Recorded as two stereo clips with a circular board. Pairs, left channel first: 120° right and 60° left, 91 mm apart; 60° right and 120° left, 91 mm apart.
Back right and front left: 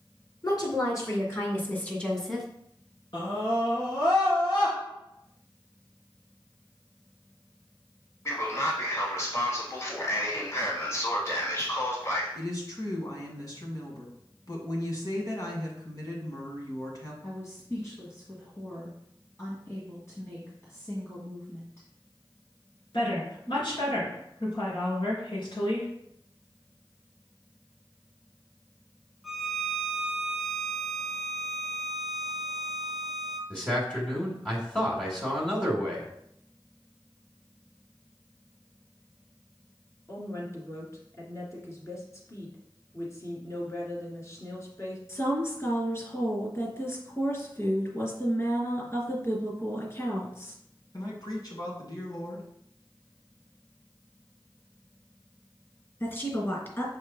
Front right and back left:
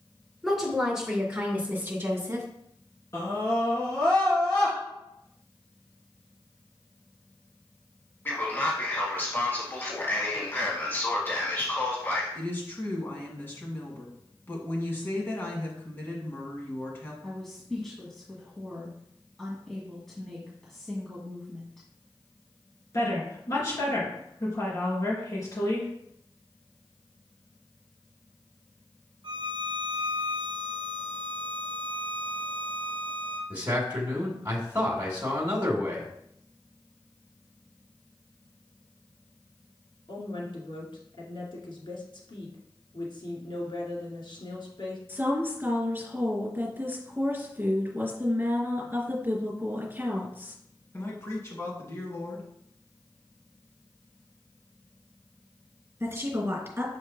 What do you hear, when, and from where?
0.4 s a woman speaking: 150° right, 2.5 m; by 2.5 s 145° left, 1.8 m
3.1 s a scream: 110° right, 2 m
8.2 s a man speaking: 105° right, 1.1 m
12.3 s a woman speaking: 115° right, 2 m
17.2 s a woman speaking: 145° right, 1.8 m
22.9 s a woman speaking: 105° right, 3.5 m
29.2 s a violin: 150° left, 0.7 m
33.5 s a man speaking: 165° left, 1.7 m
40.1 s a woman speaking: 70° right, 2.0 m
45.1 s a woman speaking: 175° right, 3 m
50.9 s a man speaking: 110° right, 1.9 m
56.0 s a woman speaking: straight behind, 2 m